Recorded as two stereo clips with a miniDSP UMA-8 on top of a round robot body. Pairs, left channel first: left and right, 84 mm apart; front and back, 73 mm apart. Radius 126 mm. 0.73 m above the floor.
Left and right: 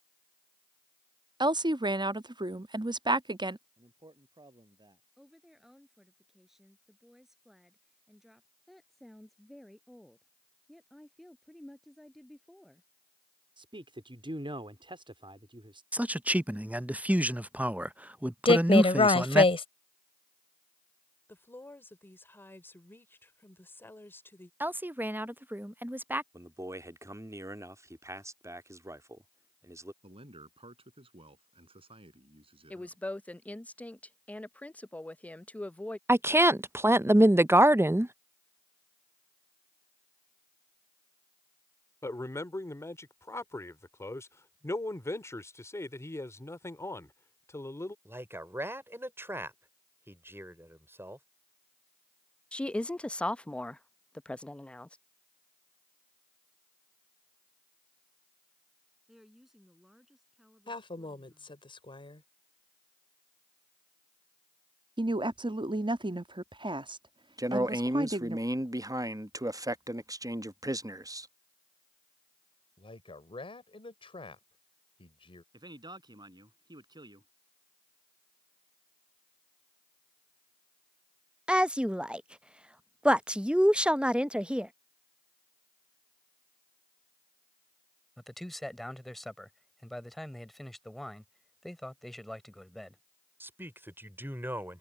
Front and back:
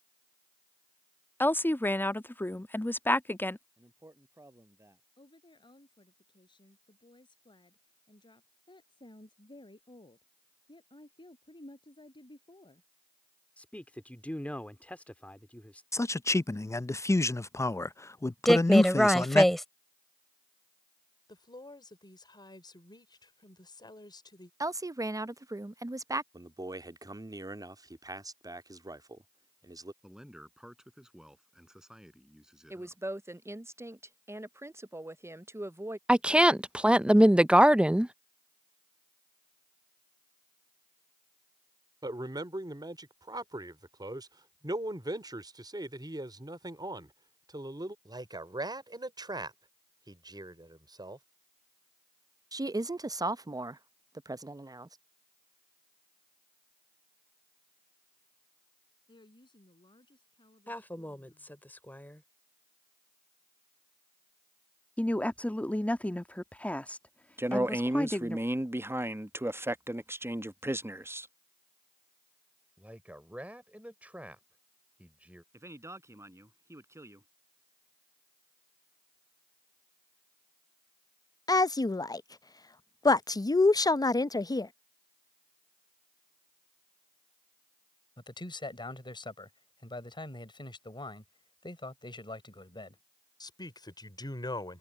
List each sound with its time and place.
1.4 s a woman speaking: 60° right
3.8 s a man speaking: 130° right
5.2 s a woman speaking: 5° right
8.7 s a woman speaking: straight ahead
13.6 s a man speaking: 70° right
15.9 s a man speaking: 25° right
18.4 s a woman speaking: 85° left
21.3 s a woman speaking: 25° left
24.6 s a woman speaking: 155° right
26.3 s a man speaking: 145° right
30.0 s a man speaking: 100° right
32.7 s a woman speaking: 155° left
36.1 s a woman speaking: 115° right
42.0 s a man speaking: 150° left
48.0 s a man speaking: 155° right
52.5 s a woman speaking: 165° left
59.1 s a woman speaking: 5° right
60.7 s a woman speaking: 65° left
65.0 s a woman speaking: 70° right
67.4 s a man speaking: 130° right
72.8 s a man speaking: 105° left
75.5 s a man speaking: 130° right
81.5 s a woman speaking: 15° right
88.2 s a man speaking: straight ahead
93.4 s a man speaking: 25° right